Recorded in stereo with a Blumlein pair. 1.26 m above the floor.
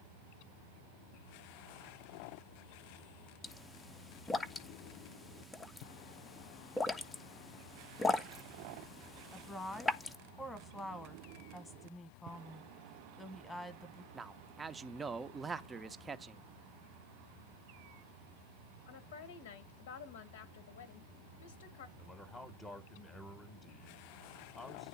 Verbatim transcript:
A bride or a flower? Asked Denis calmly, though he eyed the... Now, as you know, laughter is catching. On a Friday night, about a month after the wedding, Mister Carpenter... No matter how dark an error indeed, ours is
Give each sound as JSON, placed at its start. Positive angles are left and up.
{"t": 3.4, "sound": "a pop", "azimuth_deg": 10, "distance_m": 0.6}
{"t": 9.3, "sound": "a woman speaking", "azimuth_deg": 5, "distance_m": 1.2}
{"t": 14.1, "sound": "a man speaking", "azimuth_deg": -15, "distance_m": 0.6}
{"t": 18.9, "sound": "a woman speaking", "azimuth_deg": 60, "distance_m": 0.8}
{"t": 22.0, "sound": "a man speaking", "azimuth_deg": 10, "distance_m": 1.0}